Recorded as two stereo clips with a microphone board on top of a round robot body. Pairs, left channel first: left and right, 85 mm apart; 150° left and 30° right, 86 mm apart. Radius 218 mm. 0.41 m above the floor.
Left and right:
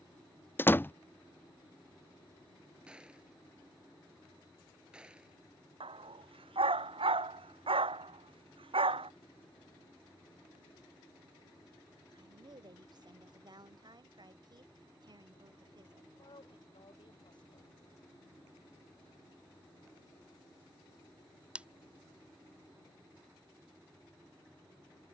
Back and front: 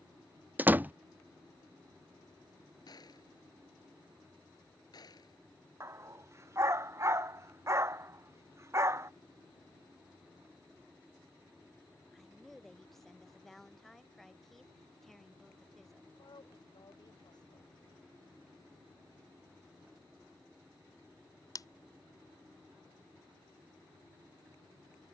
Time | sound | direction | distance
0.6 | a door slam | 30° left | ?
2.9 | a gunshot | 170° right | ?
5.8 | a dog barking | 90° right | ?
12.1 | a woman speaking | 125° right | ?
16.1 | a woman speaking | 115° left | ?
21.6 | scissors | 165° right | ?